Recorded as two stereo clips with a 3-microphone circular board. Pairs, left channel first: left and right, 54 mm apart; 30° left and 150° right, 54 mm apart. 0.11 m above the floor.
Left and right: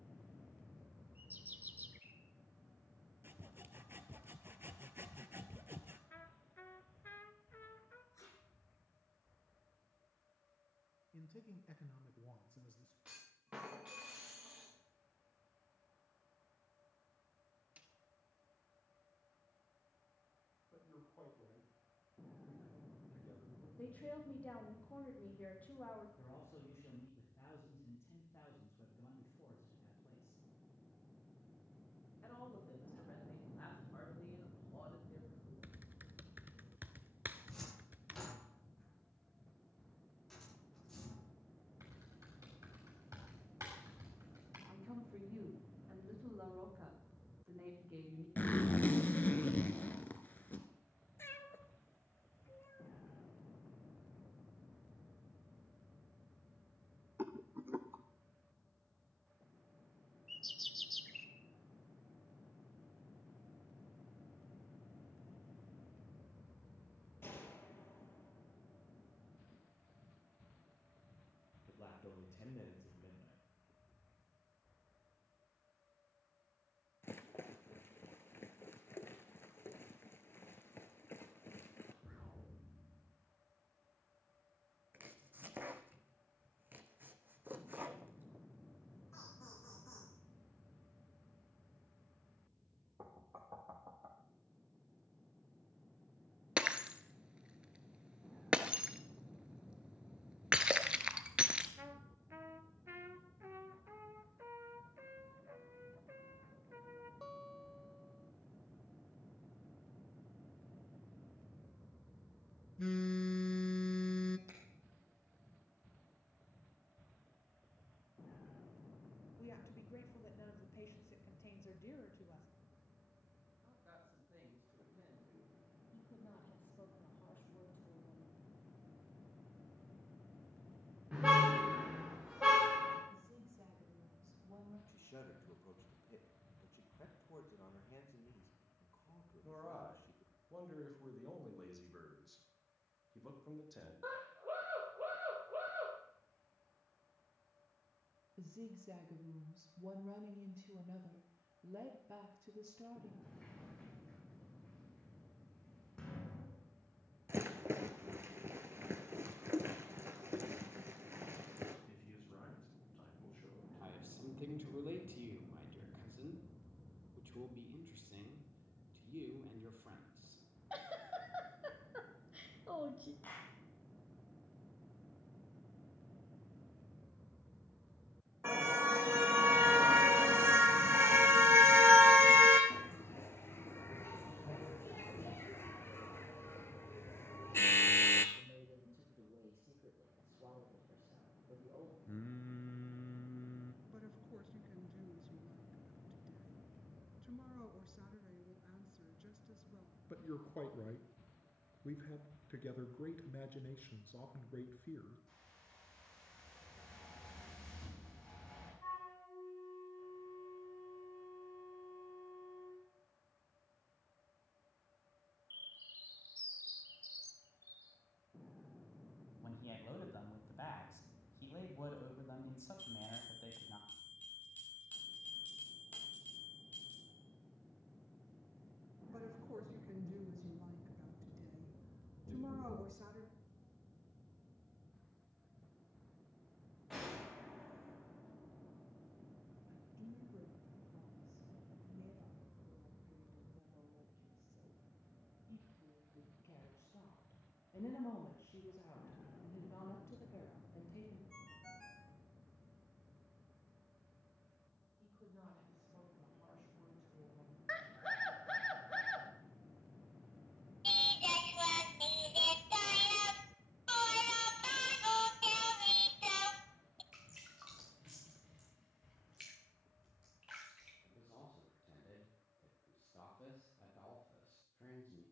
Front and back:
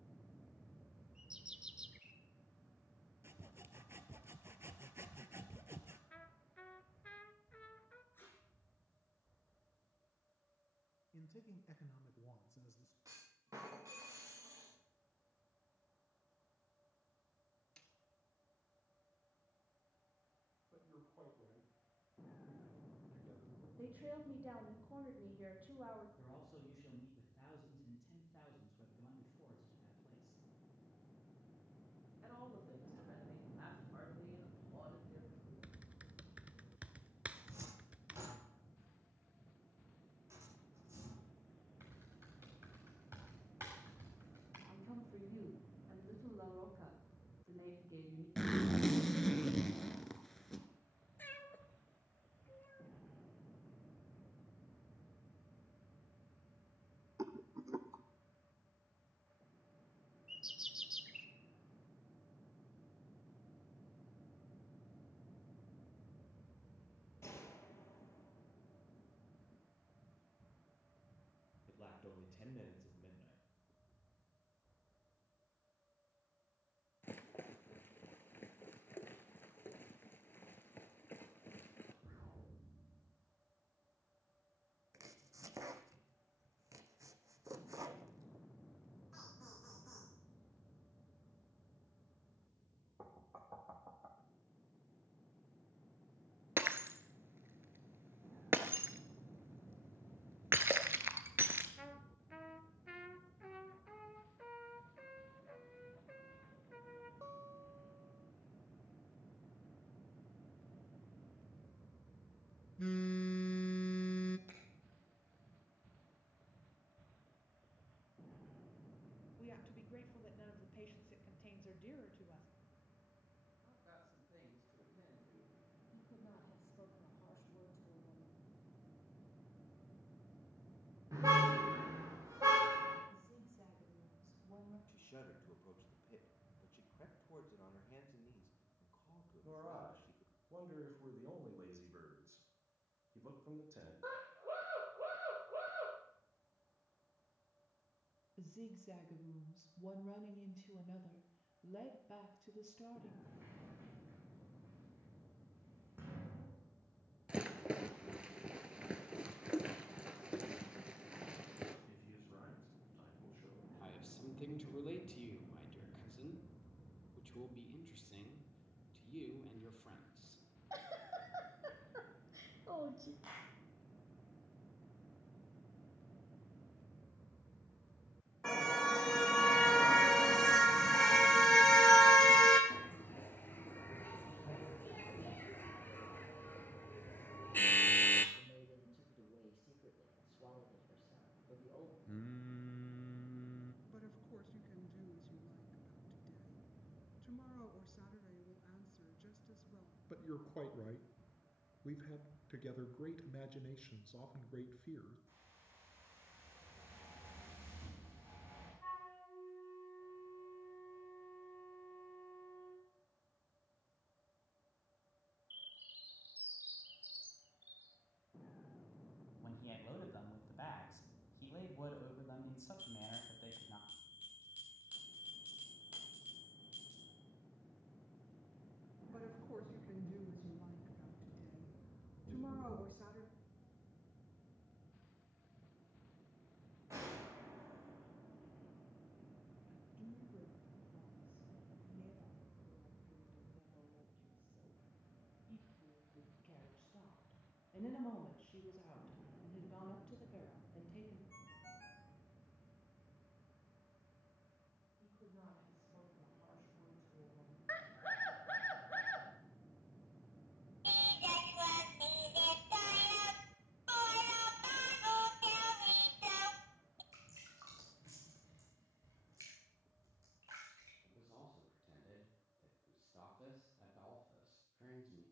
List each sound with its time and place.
1.1 s a bird: 90° right, 1.0 m
3.2 s sawing: 125° right, 1.0 m
6.1 s a trumpet: 85° left, 0.9 m
8.1 s tape being pulled: 80° left, 6.5 m
11.1 s a man speaking: 45° left, 1.6 m
13.1 s a clunk: 160° right, 5 m
17.8 s a snare drum: 45° right, 1.9 m
20.7 s a man speaking: 150° left, 9.5 m
23.8 s a woman speaking: 150° left, 4.5 m
26.2 s a man speaking: 120° left, 5 m
32.2 s a woman speaking: 150° left, 6 m
35.6 s typing on a keyboard: 105° right, 0.6 m
37.3 s a cupboard door: 175° left, 8.5 m
41.8 s typing on a keyboard: 110° right, 7 m
44.7 s a woman speaking: 135° right, 6 m
48.4 s a zipper: 110° left, 1.3 m
51.2 s a cat meowing: 70° left, 1.1 m
57.2 s a rattle: 140° right, 0.8 m
60.3 s a bird: 170° left, 1.1 m
67.2 s a gunshot: 55° left, 2 m
71.7 s a man speaking: 105° left, 3 m
77.0 s a rattle: 65° left, 1.1 m
82.0 s an explosion: 170° right, 4.5 m
84.9 s chopping: 145° right, 0.9 m
89.1 s laughter: 120° left, 10 m
93.0 s knocking: 110° right, 3 m
96.6 s breaking glass: 155° right, 1.0 m
101.8 s a trumpet: 80° right, 1.1 m
107.2 s a guitar: straight behind, 0.8 m
112.8 s a phone buzzing: 50° left, 0.8 m
114.5 s a finger snap: 110° right, 4 m
119.4 s a woman speaking: 90° left, 2.5 m
123.6 s a woman speaking: 140° right, 5.5 m
125.9 s a woman speaking: 55° left, 2.5 m
131.1 s a car horn: 160° right, 5.5 m
133.1 s a woman speaking: 115° right, 6.5 m
134.9 s a man speaking: 75° left, 3 m
139.4 s a man speaking: straight behind, 4.5 m
144.0 s a scream: 135° right, 2.5 m
148.4 s a woman speaking: 60° right, 2 m
153.2 s a sliding door: 165° left, 4.5 m
157.3 s a rattle: 85° right, 1.6 m
161.9 s a man speaking: 160° left, 8 m
163.8 s a man speaking: 50° right, 3.5 m
170.7 s a giggle: 155° right, 1.7 m
173.2 s a clap: 145° left, 4.5 m
178.4 s a car horn: 50° right, 2.5 m
182.7 s a bell: 70° left, 1.1 m
188.3 s a man speaking: 70° right, 3 m
192.1 s singing: 80° left, 1.1 m
193.8 s a woman speaking: 35° right, 1.4 m
200.1 s a man speaking: 90° left, 1.7 m
205.3 s a whoosh: 165° left, 6.5 m
208.8 s a flute: 95° left, 5.5 m
215.5 s a bird: 105° right, 2 m
219.4 s a man speaking: 60° left, 3.5 m
222.8 s a bell: 150° left, 7.5 m
229.1 s a woman speaking: 90° right, 5 m
232.3 s knocking: 155° left, 10 m
236.9 s a gunshot: 175° right, 7.5 m
239.7 s a woman speaking: 100° right, 2.5 m
246.4 s a woman speaking: 100° left, 2 m
251.3 s a ringtone: 20° left, 1.4 m
255.0 s a woman speaking: 170° right, 9.5 m
257.7 s a scream: 25° left, 1.7 m
260.8 s singing: 165° left, 0.7 m
267.1 s dripping: 160° right, 3.5 m
271.0 s a man speaking: 145° left, 4.5 m